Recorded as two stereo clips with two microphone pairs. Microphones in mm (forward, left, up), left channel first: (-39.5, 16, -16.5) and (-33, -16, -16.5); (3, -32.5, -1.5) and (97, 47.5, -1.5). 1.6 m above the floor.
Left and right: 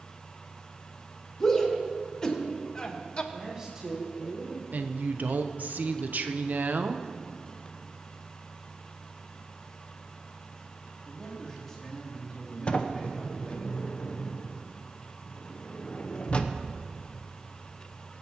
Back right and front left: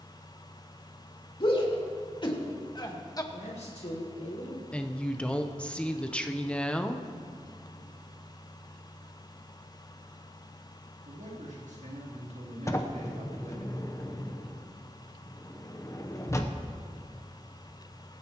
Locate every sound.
1.4 s a shout: 175° left, 2.5 m; by 3.2 s 160° left, 1.3 m
3.3 s a man speaking: 150° right, 5 m
4.7 s a woman speaking: 55° right, 0.9 m
11.1 s a man speaking: 25° left, 3.5 m
12.7 s a sliding door: 155° left, 0.9 m